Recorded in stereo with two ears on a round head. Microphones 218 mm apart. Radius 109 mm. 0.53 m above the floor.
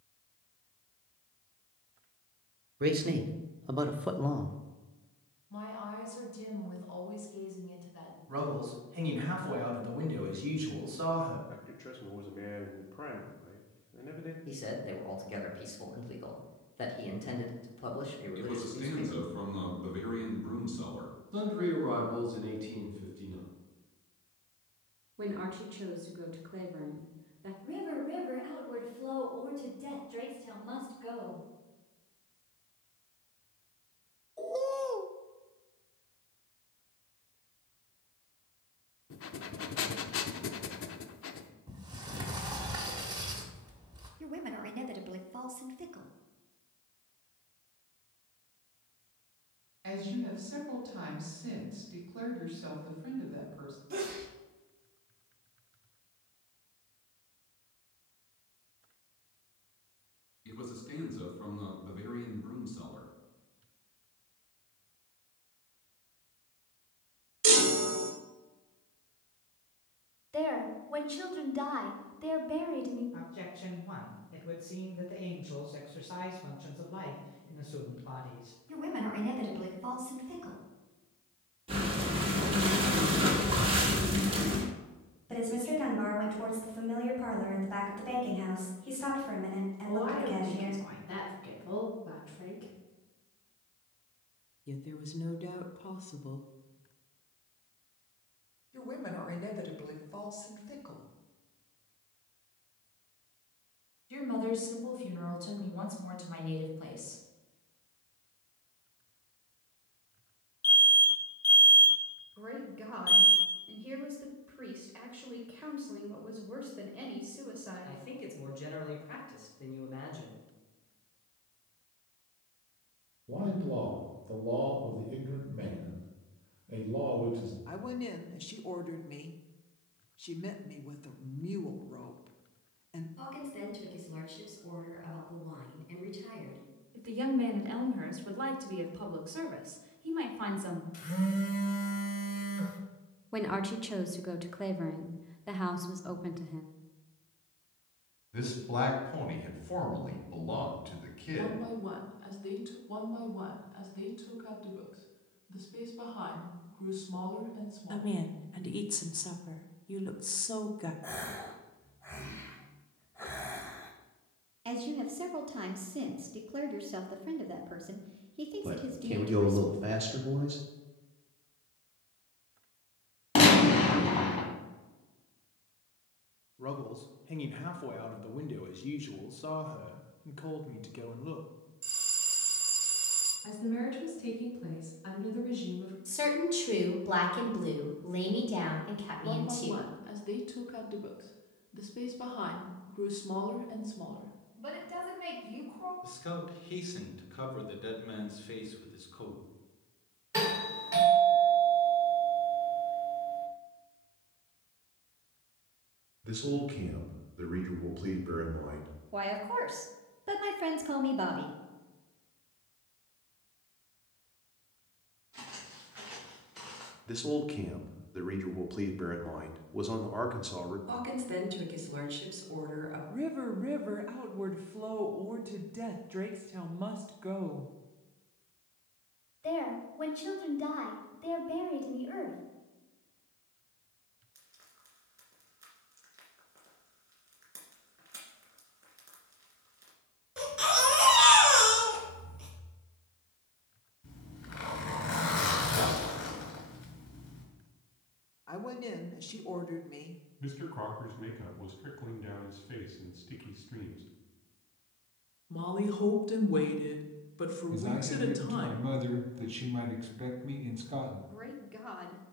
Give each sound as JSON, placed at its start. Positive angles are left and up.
{"t": 2.8, "sound": "a man speaking", "side_deg": -40, "distance_m": 1.0}
{"t": 5.5, "sound": "a woman speaking", "side_deg": 65, "distance_m": 2.5}
{"t": 8.3, "sound": "a man speaking", "side_deg": -40, "distance_m": 2.5}
{"t": 11.5, "sound": "a man speaking", "side_deg": 15, "distance_m": 0.9}
{"t": 14.4, "sound": "a man speaking", "side_deg": 30, "distance_m": 1.7}
{"t": 18.4, "sound": "a man speaking", "side_deg": 60, "distance_m": 3.5}
{"t": 21.3, "sound": "a man speaking", "side_deg": -55, "distance_m": 3.5}
{"t": 25.2, "sound": "a woman speaking", "side_deg": -45, "distance_m": 1.1}
{"t": 27.6, "sound": "a woman speaking", "side_deg": 15, "distance_m": 4.0}
{"t": 34.4, "sound": "a bird", "side_deg": 0, "distance_m": 0.7}
{"t": 39.1, "sound": "breathing", "side_deg": 55, "distance_m": 0.7}
{"t": 41.7, "sound": "a sliding door", "side_deg": -15, "distance_m": 1.2}
{"t": 44.2, "sound": "a woman speaking", "side_deg": -30, "distance_m": 0.9}
{"t": 49.8, "sound": "a woman speaking", "side_deg": -45, "distance_m": 3.5}
{"t": 53.9, "sound": "a sneeze", "side_deg": -40, "distance_m": 1.3}
{"t": 60.5, "sound": "a man speaking", "side_deg": 60, "distance_m": 3.5}
{"t": 67.4, "sound": "a chime", "side_deg": -55, "distance_m": 1.7}
{"t": 70.3, "sound": "a woman speaking", "side_deg": 5, "distance_m": 1.4}
{"t": 73.1, "sound": "a man speaking", "side_deg": 55, "distance_m": 1.5}
{"t": 78.7, "sound": "a woman speaking", "side_deg": -30, "distance_m": 4.0}
{"t": 81.7, "sound": "breathing", "side_deg": -20, "distance_m": 1.3}
{"t": 85.3, "sound": "a woman speaking", "side_deg": 5, "distance_m": 3.0}
{"t": 89.8, "sound": "a woman speaking", "side_deg": 75, "distance_m": 3.0}
{"t": 94.7, "sound": "a woman speaking", "side_deg": 30, "distance_m": 0.7}
{"t": 98.7, "sound": "a woman speaking", "side_deg": 15, "distance_m": 1.7}
{"t": 104.1, "sound": "a woman speaking", "side_deg": 70, "distance_m": 3.0}
{"t": 110.6, "sound": "an alarm", "side_deg": 80, "distance_m": 3.0}
{"t": 112.4, "sound": "a woman speaking", "side_deg": -5, "distance_m": 1.6}
{"t": 117.8, "sound": "a man speaking", "side_deg": 40, "distance_m": 2.0}
{"t": 123.3, "sound": "a man speaking", "side_deg": -35, "distance_m": 1.7}
{"t": 127.7, "sound": "a woman speaking", "side_deg": 25, "distance_m": 0.7}
{"t": 133.2, "sound": "a woman speaking", "side_deg": 30, "distance_m": 3.5}
{"t": 136.9, "sound": "a woman speaking", "side_deg": -55, "distance_m": 1.6}
{"t": 140.9, "sound": "a phone buzzing", "side_deg": 35, "distance_m": 1.4}
{"t": 143.3, "sound": "a woman speaking", "side_deg": 0, "distance_m": 0.7}
{"t": 148.3, "sound": "a man speaking", "side_deg": 40, "distance_m": 2.5}
{"t": 151.4, "sound": "a woman speaking", "side_deg": 50, "distance_m": 1.9}
{"t": 152.9, "sound": "a woman speaking", "side_deg": 75, "distance_m": 3.0}
{"t": 157.9, "sound": "a woman speaking", "side_deg": 20, "distance_m": 0.7}
{"t": 161.0, "sound": "a gasp", "side_deg": 10, "distance_m": 1.3}
{"t": 164.7, "sound": "a woman speaking", "side_deg": -20, "distance_m": 1.0}
{"t": 168.6, "sound": "a man speaking", "side_deg": -25, "distance_m": 0.9}
{"t": 173.3, "sound": "a gunshot", "side_deg": 25, "distance_m": 2.0}
{"t": 176.6, "sound": "a man speaking", "side_deg": 30, "distance_m": 0.7}
{"t": 181.8, "sound": "a bell", "side_deg": -60, "distance_m": 2.5}
{"t": 183.4, "sound": "a woman speaking", "side_deg": 60, "distance_m": 4.0}
{"t": 186.1, "sound": "a woman speaking", "side_deg": 30, "distance_m": 1.3}
{"t": 189.2, "sound": "a woman speaking", "side_deg": 35, "distance_m": 0.9}
{"t": 194.6, "sound": "a woman speaking", "side_deg": -25, "distance_m": 3.0}
{"t": 196.0, "sound": "a man speaking", "side_deg": 50, "distance_m": 1.6}
{"t": 200.3, "sound": "a doorbell", "side_deg": -10, "distance_m": 2.5}
{"t": 206.2, "sound": "a man speaking", "side_deg": -50, "distance_m": 1.7}
{"t": 209.1, "sound": "a woman speaking", "side_deg": -25, "distance_m": 1.0}
{"t": 215.3, "sound": "footsteps", "side_deg": -15, "distance_m": 4.5}
{"t": 217.1, "sound": "a man speaking", "side_deg": 0, "distance_m": 1.0}
{"t": 220.9, "sound": "a woman speaking", "side_deg": -50, "distance_m": 1.5}
{"t": 223.1, "sound": "a woman speaking", "side_deg": -10, "distance_m": 0.6}
{"t": 229.4, "sound": "a woman speaking", "side_deg": 30, "distance_m": 2.5}
{"t": 234.3, "sound": "frying", "side_deg": -15, "distance_m": 2.0}
{"t": 240.4, "sound": "a baby crying", "side_deg": -5, "distance_m": 2.5}
{"t": 244.0, "sound": "a zipper", "side_deg": 65, "distance_m": 3.5}
{"t": 248.5, "sound": "a woman speaking", "side_deg": 15, "distance_m": 0.8}
{"t": 250.4, "sound": "a man speaking", "side_deg": 30, "distance_m": 2.5}
{"t": 255.5, "sound": "a woman speaking", "side_deg": 50, "distance_m": 1.3}
{"t": 257.7, "sound": "a man speaking", "side_deg": -25, "distance_m": 1.2}
{"t": 261.3, "sound": "a woman speaking", "side_deg": -5, "distance_m": 1.3}